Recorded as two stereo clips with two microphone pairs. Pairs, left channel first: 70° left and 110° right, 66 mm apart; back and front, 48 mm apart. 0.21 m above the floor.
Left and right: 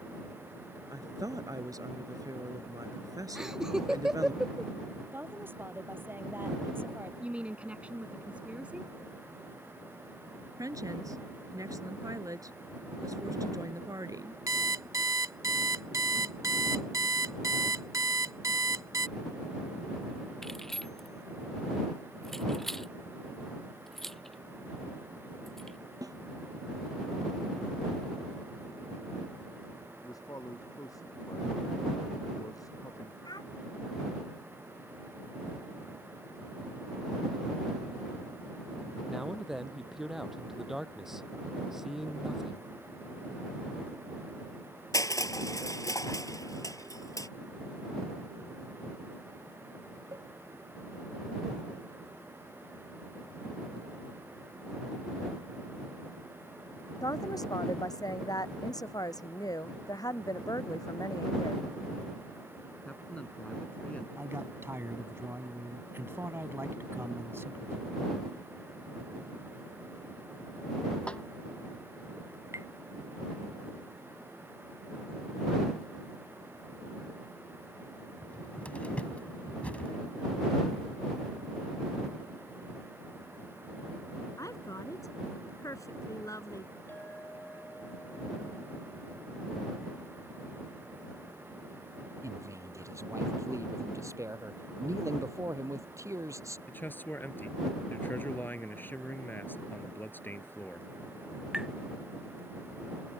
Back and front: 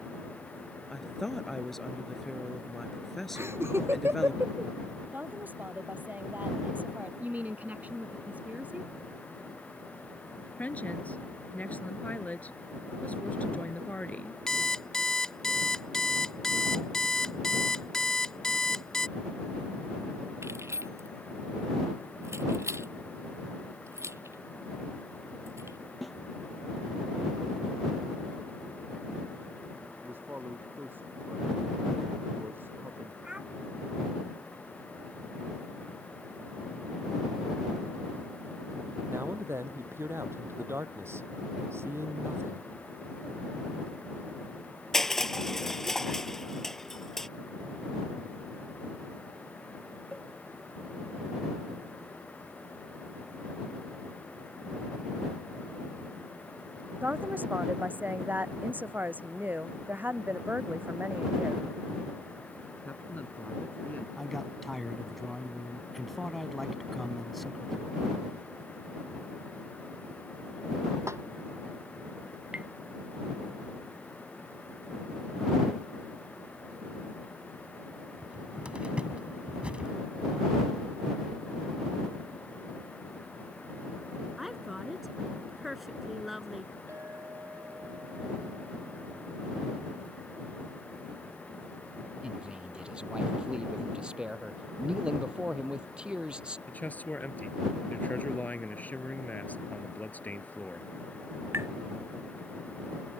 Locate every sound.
0.9 s a woman speaking: 95° right
3.4 s laughter: 25° right
5.1 s a woman speaking: 50° right
7.2 s a woman speaking: 40° right
10.6 s a woman speaking: 125° right
14.5 s an alarm clock: 105° right
20.4 s keys jangling: 10° right
26.0 s a snare drum: 90° right
30.0 s a man speaking: 45° left
33.2 s a child speaking: 75° left
39.1 s a man speaking: 20° right
44.9 s crushing: 105° left
50.1 s a cowbell: 105° right
57.0 s a woman speaking: 55° left
62.9 s a man speaking: 140° left
64.2 s a man speaking: 95° right
71.1 s a snare drum: straight ahead
72.5 s tapping: 60° right
78.2 s a cupboard door: 35° left
84.4 s a woman speaking: 90° left
86.9 s a clink: 15° left
92.2 s a man speaking: 65° right
96.7 s a man speaking: 130° left
101.5 s tapping: 30° right